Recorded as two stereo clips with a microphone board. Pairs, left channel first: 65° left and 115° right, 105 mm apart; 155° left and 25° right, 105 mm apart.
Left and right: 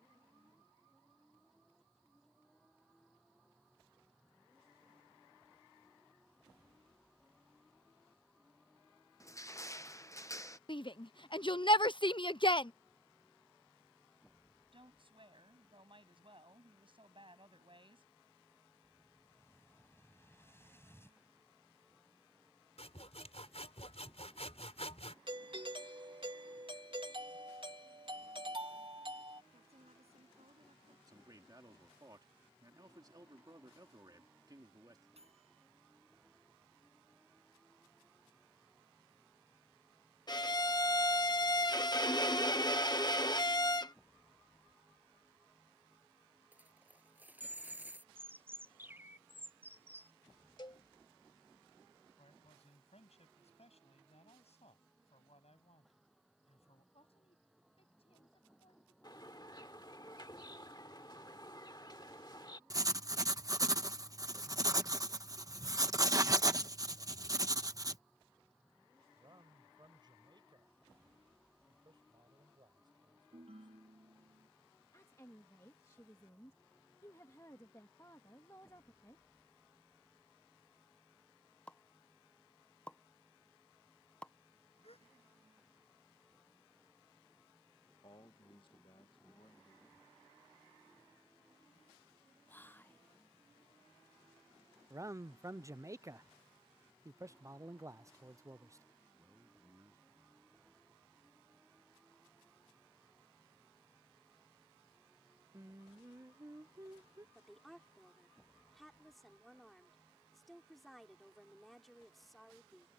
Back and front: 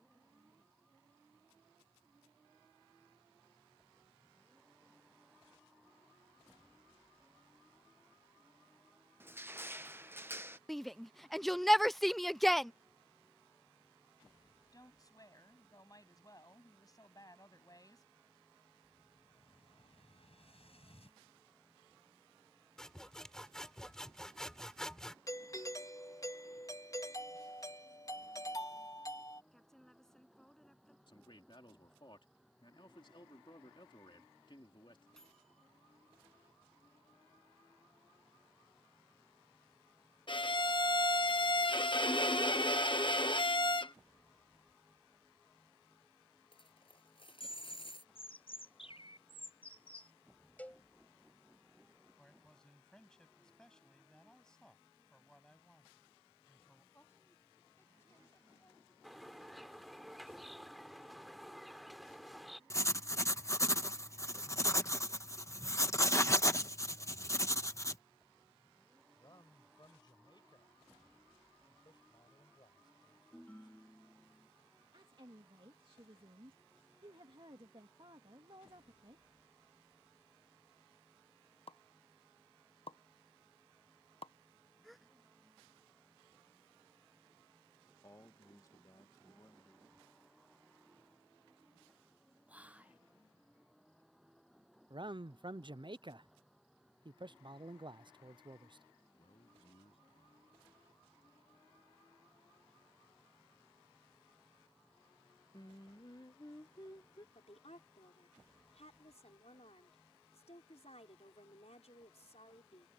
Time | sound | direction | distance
9.2 | crushing | 30° left | ?
10.7 | a shout | 70° left | ?
14.7 | a woman speaking | 150° right | ?
18.8 | an explosion | 135° left | ?
22.8 | sawing | 70° left | ?
25.3 | a doorbell | 145° right | ?
29.5 | a woman speaking | 120° right | ?
31.1 | a man speaking | 165° right | ?
35.2 | a microwave | 120° right | ?
40.3 | a violin | 115° left | ?
46.5 | a dropped coin | 175° left | ?
48.1 | a bird | straight behind | ?
50.6 | a cowbell | 85° left | ?
52.2 | a man speaking | 75° left | ?
56.9 | a woman speaking | 90° left | ?
59.0 | a bird | 65° left | ?
62.7 | writing | 150° right | ?
69.2 | a man speaking | 155° right | ?
73.3 | a ringtone | 125° right | ?
74.9 | a woman speaking | 10° left | ?
81.7 | a pop | 145° left | ?
84.8 | a gasp | 65° left | ?
88.0 | a man speaking | 100° left | ?
92.5 | whispering | 30° left | ?
94.9 | a man speaking | 55° right | ?
99.2 | a man speaking | 175° right | ?
105.5 | singing | 165° right | ?
107.3 | a woman speaking | 155° left | ?